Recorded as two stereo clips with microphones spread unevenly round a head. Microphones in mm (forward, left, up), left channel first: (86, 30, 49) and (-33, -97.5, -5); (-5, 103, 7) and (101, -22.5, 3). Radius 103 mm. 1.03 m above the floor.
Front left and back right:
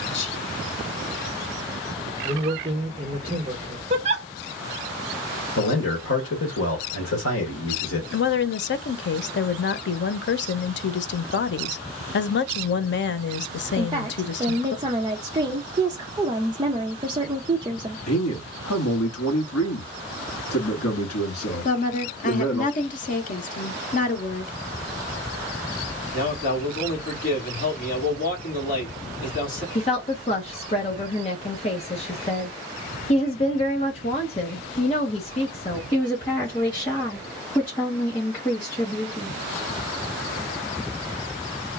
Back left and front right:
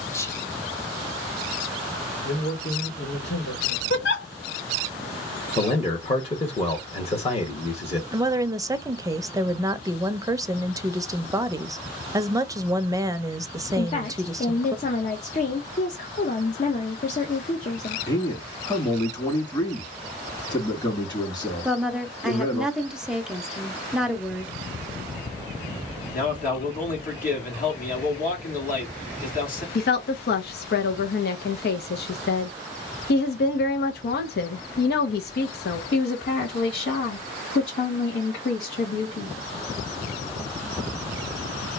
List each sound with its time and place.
0.1 s whispering: 60° left, 1.0 m
2.2 s a man speaking: 165° left, 1.0 m
3.9 s a giggle: 165° left, 0.6 m
5.6 s a man speaking: 75° left, 1.2 m
8.1 s a woman speaking: 20° left, 0.6 m
13.8 s a woman speaking: 175° left, 0.5 m
18.1 s a man speaking: 65° left, 1.8 m
21.6 s a woman speaking: 30° left, 0.7 m
26.1 s a man speaking: 100° left, 1.9 m
29.8 s a woman speaking: 110° left, 0.7 m
35.9 s a woman speaking: 120° left, 1.8 m